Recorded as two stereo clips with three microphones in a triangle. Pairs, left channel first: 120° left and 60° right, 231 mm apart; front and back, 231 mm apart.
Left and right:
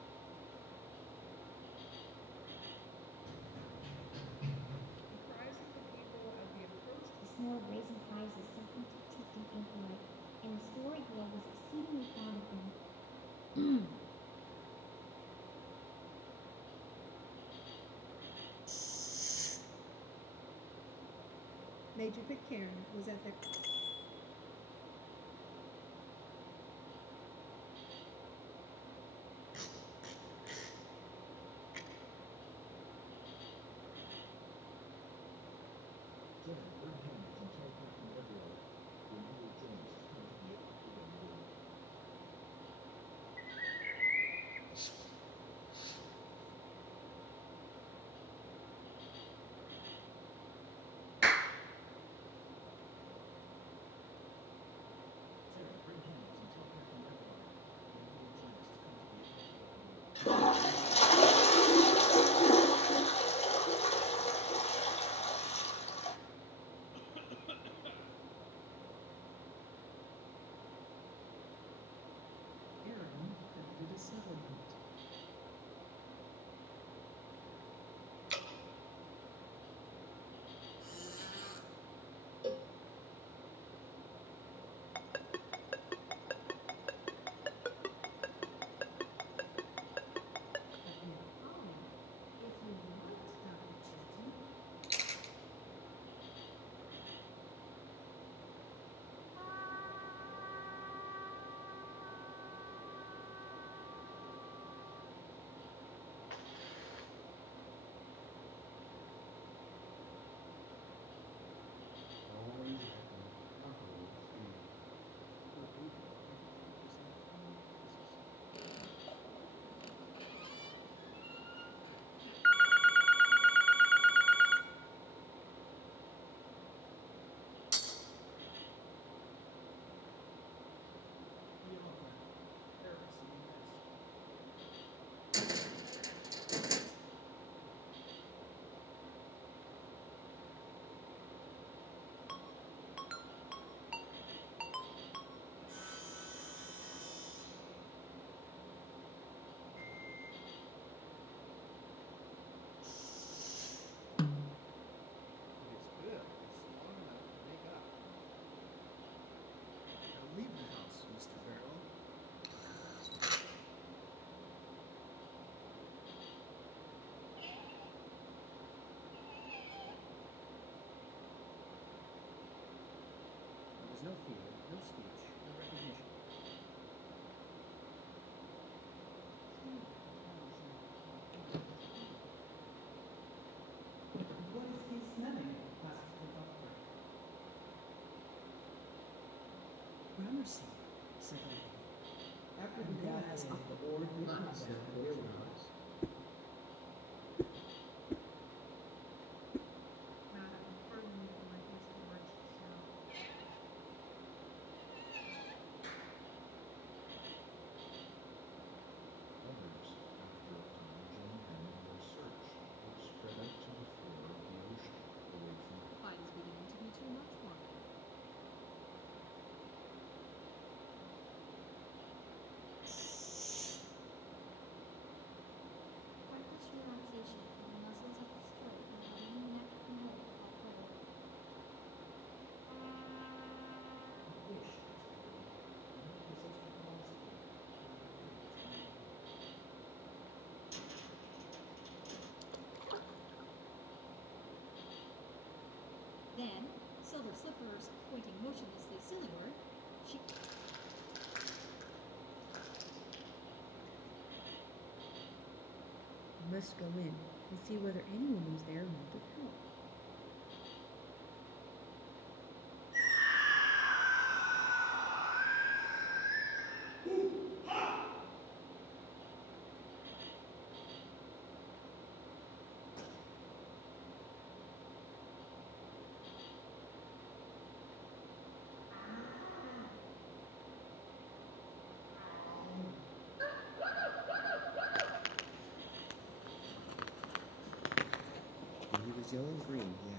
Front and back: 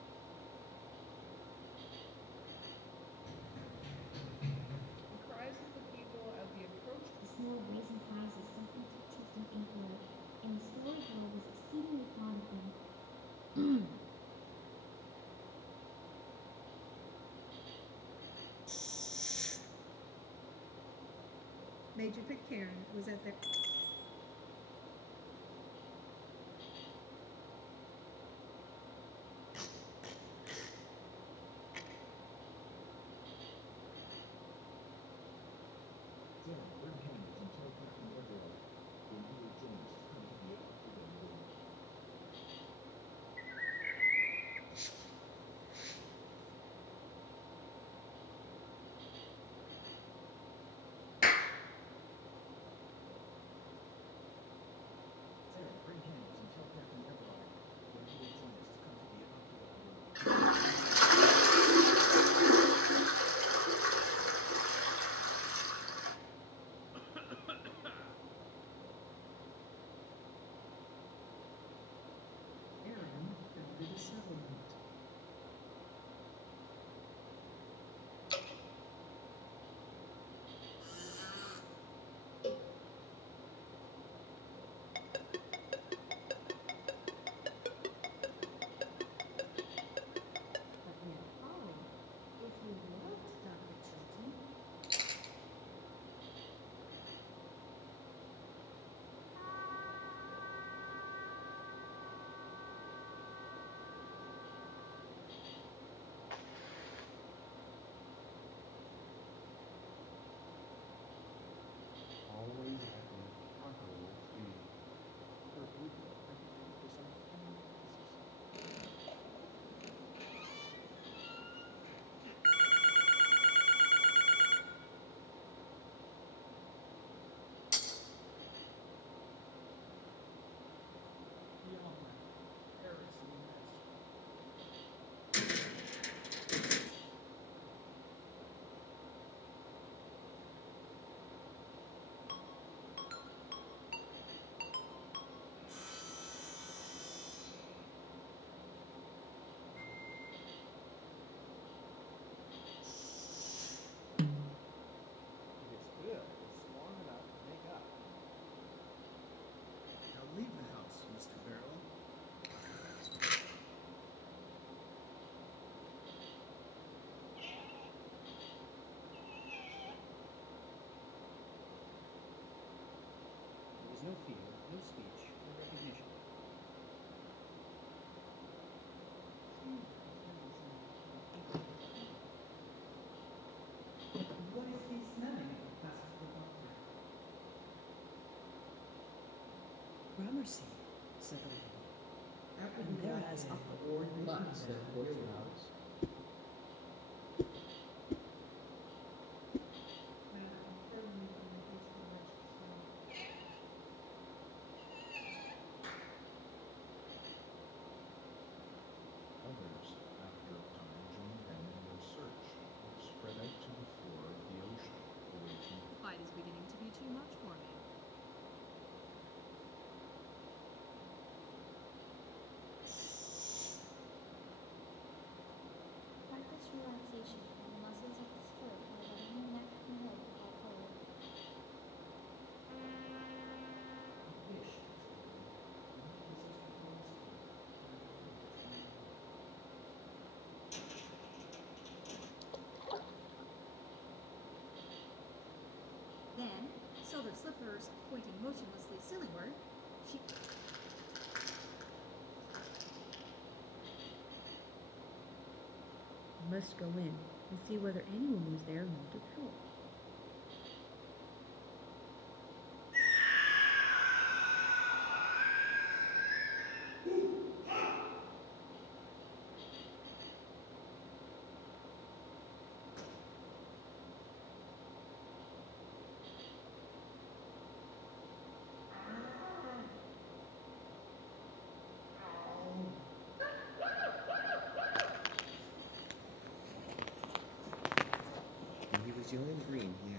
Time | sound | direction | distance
3.3 | running footsteps | 40° right | 7 m
5.1 | a woman speaking | 95° left | 3 m
7.2 | a woman speaking | straight behind | 2.5 m
13.6 | throat clearing | 155° left | 1.0 m
18.7 | a hiss | 85° right | 0.8 m
21.9 | a woman speaking | 170° left | 1.7 m
23.4 | a bicycle bell | 35° right | 8.5 m
29.5 | tape being pulled | 95° right | 3.5 m
36.4 | a man speaking | 30° right | 3 m
43.4 | a bird | 80° right | 0.9 m
44.7 | a whoosh | 175° right | 2.5 m
51.2 | a clap | 40° right | 1.6 m
55.5 | a man speaking | 75° right | 7.5 m
60.1 | a toilet flushing | 175° right | 1.1 m
66.9 | a cough | 100° left | 1.3 m
72.8 | a woman speaking | 40° right | 5 m
78.3 | dripping | 65° right | 2.0 m
80.8 | a squeak | 170° left | 1.8 m
82.4 | a cowbell | 20° right | 1.0 m
85.0 | a ringtone | 160° right | 0.9 m
90.8 | a woman speaking | 145° left | 9 m
94.8 | a camera shutter | 115° right | 1.5 m
99.3 | a trumpet | 10° left | 2.5 m
106.3 | a crack | 145° left | 3.5 m
112.3 | a man speaking | 95° right | 3.5 m
115.5 | a man speaking | 95° left | 2.5 m
118.5 | a squeak | 60° left | 1.5 m
122.4 | a phone ringing | 160° right | 0.8 m
127.7 | breaking glass | 55° right | 5.5 m
131.6 | a man speaking | 150° left | 4 m
135.3 | a cupboard door | 10° left | 0.7 m
142.3 | a ringtone | 145° right | 1.0 m
145.6 | sawing | 90° right | 7.5 m
149.8 | a microwave | 80° right | 4 m
152.8 | a hiss | 70° right | 7 m
154.2 | a snare drum | straight behind | 0.5 m
155.6 | a man speaking | 100° right | 2.5 m
160.1 | a man speaking | 75° right | 2 m
162.4 | a camera shutter | 5° left | 1.0 m
167.3 | a squeak | 125° right | 1.8 m
173.8 | a man speaking | 135° right | 2 m
179.5 | a woman speaking | 135° right | 6 m
181.3 | a drawer | 105° right | 1.8 m
184.2 | a man speaking | 120° right | 8.5 m
190.2 | a woman speaking | 85° right | 2.0 m
192.6 | a woman speaking | 170° right | 5.5 m
194.3 | a man speaking | 115° left | 5.5 m
196.0 | a whoosh | 45° left | 0.8 m
200.3 | a woman speaking | 125° left | 9.5 m
203.1 | a squeak | 140° left | 1.3 m
205.8 | a clap | 155° left | 4 m
209.4 | a man speaking | 90° right | 5 m
215.9 | a woman speaking | 90° left | 1.1 m
222.9 | a hiss | 150° right | 3 m
226.3 | a woman speaking | 65° right | 4 m
232.7 | a trumpet | 125° right | 3 m
234.2 | a man speaking | 165° right | 8.5 m
240.7 | a cupboard door | 55° right | 1.4 m
242.4 | a splash | 65° right | 0.7 m
246.3 | a woman speaking | 115° left | 1.7 m
250.3 | crumpling | 175° right | 5.5 m
256.4 | a woman speaking | 100° left | 1.5 m
262.9 | a scream | 135° right | 6.5 m
267.1 | a shout | 145° right | 3.5 m
273.0 | a pop | 170° right | 7.5 m
278.9 | a shout | 135° left | 5.5 m
283.4 | a scream | 125° right | 3 m
284.9 | footsteps | 155° left | 2.5 m
288.9 | a man speaking | 170° right | 1.7 m